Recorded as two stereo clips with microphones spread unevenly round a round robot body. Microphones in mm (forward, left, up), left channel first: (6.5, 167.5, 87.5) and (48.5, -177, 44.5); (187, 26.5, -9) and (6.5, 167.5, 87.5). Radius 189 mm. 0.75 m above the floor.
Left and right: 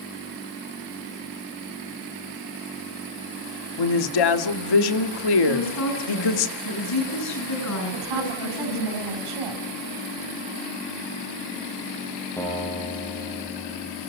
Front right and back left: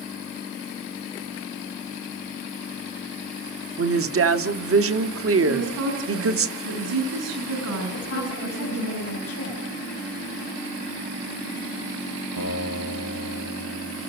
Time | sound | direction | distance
3.8 | a woman speaking | 110° left | 2 m
5.5 | a woman speaking | 145° left | 7.5 m
7.9 | a woman speaking | 80° right | 6 m
12.4 | a guitar | straight behind | 9 m